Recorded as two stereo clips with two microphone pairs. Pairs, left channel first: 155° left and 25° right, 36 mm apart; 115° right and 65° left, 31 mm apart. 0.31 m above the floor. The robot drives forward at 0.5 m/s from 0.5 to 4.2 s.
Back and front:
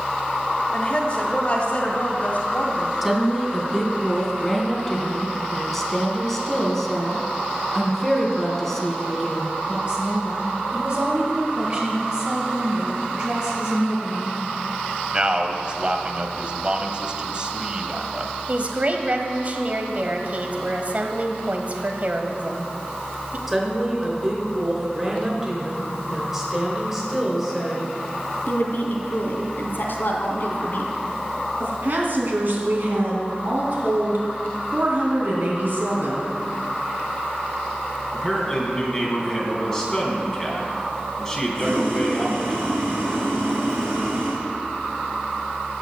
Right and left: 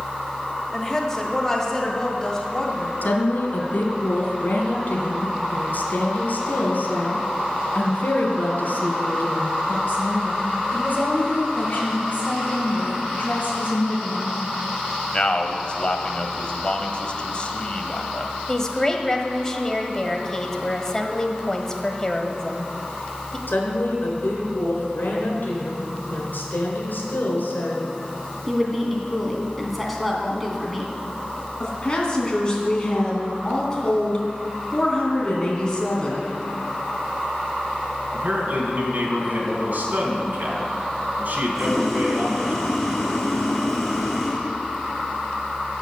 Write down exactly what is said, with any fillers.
And Hen said, what I said above does wonder. Suddenly a big wolf ran up to him and, standing still, said, I'm very glad to see you again. What's that? It was only the reflection of some woman dressed as a maiden. Now he was laughing up his long-existent sleeve at her. These great revolutionary barricades were assembling points for heroism. Suddenly a big wolf ran up to him and, standing still, said, You would beat me cruelly, and such love won't do for me. Of passengers, we had all told four hundred eighty-seven. Apparently the new neighbor had a little stunned the cat, and she had dug her way out.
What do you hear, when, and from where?
0.7 s a woman speaking: 170° left, 1.6 m; by 2.9 s 175° left, 2.5 m
3.0 s a woman speaking: 105° right, 2 m; by 9.8 s 120° right, 2.5 m
9.8 s a woman speaking: 80° right, 4.5 m
15.1 s a man speaking: 75° right, 1.3 m
18.5 s a woman speaking: 50° right, 1.3 m
23.5 s a woman speaking: 100° right, 4 m
28.5 s a woman speaking: 160° left, 2.5 m
31.6 s a woman speaking: 50° right, 3 m
38.1 s a man speaking: 90° left, 3 m
41.5 s boiling: 20° right, 3.5 m